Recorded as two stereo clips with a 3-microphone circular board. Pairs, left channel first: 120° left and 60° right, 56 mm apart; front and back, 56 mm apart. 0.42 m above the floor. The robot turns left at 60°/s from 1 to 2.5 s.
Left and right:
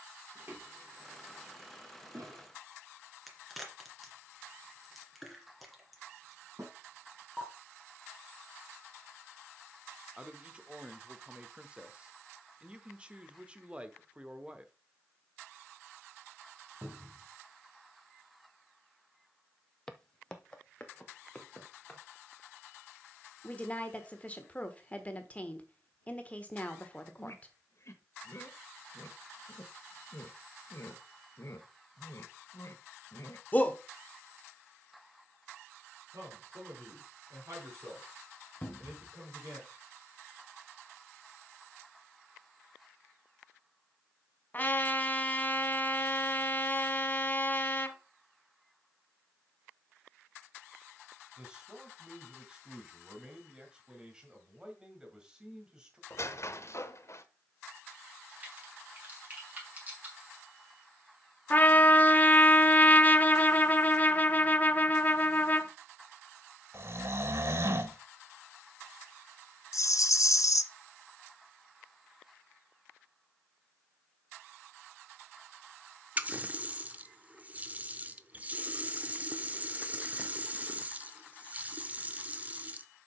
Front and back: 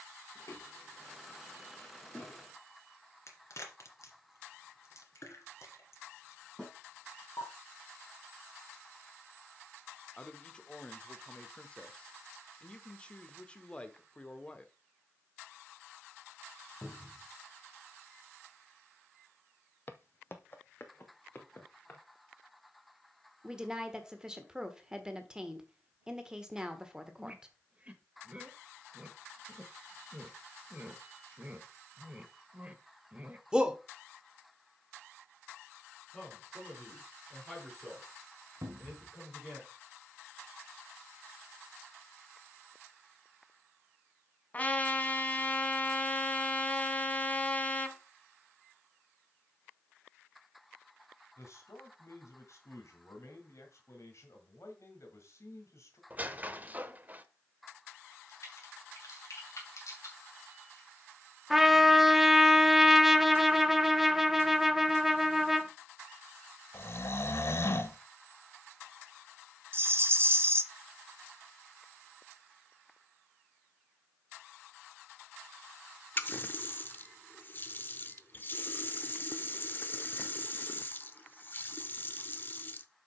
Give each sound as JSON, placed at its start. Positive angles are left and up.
{"t": 0.3, "sound": "footsteps", "azimuth_deg": -5, "distance_m": 3.5}
{"t": 3.3, "sound": "a crack", "azimuth_deg": 25, "distance_m": 2.0}
{"t": 6.6, "sound": "a snare drum", "azimuth_deg": -75, "distance_m": 4.5}
{"t": 10.2, "sound": "a man speaking", "azimuth_deg": -35, "distance_m": 0.8}
{"t": 16.8, "sound": "a cupboard door", "azimuth_deg": -65, "distance_m": 1.8}
{"t": 19.9, "sound": "footsteps", "azimuth_deg": 40, "distance_m": 0.7}
{"t": 23.4, "sound": "a woman speaking", "azimuth_deg": 125, "distance_m": 1.3}
{"t": 27.2, "sound": "a squeak", "azimuth_deg": 120, "distance_m": 1.1}
{"t": 33.5, "sound": "a shout", "azimuth_deg": 125, "distance_m": 0.8}
{"t": 36.1, "sound": "a man speaking", "azimuth_deg": -75, "distance_m": 4.0}
{"t": 38.6, "sound": "a cupboard door", "azimuth_deg": 180, "distance_m": 1.2}
{"t": 44.5, "sound": "a trumpet", "azimuth_deg": 60, "distance_m": 1.0}
{"t": 51.4, "sound": "a man speaking", "azimuth_deg": 10, "distance_m": 1.9}
{"t": 56.1, "sound": "a squeak", "azimuth_deg": 130, "distance_m": 0.7}
{"t": 58.1, "sound": "a crack", "azimuth_deg": -5, "distance_m": 3.5}
{"t": 61.5, "sound": "a trumpet", "azimuth_deg": 100, "distance_m": 0.5}
{"t": 66.7, "sound": "snoring", "azimuth_deg": -30, "distance_m": 0.7}
{"t": 69.7, "sound": "a rattle", "azimuth_deg": 135, "distance_m": 0.6}
{"t": 76.2, "sound": "a running tap", "azimuth_deg": -20, "distance_m": 0.6}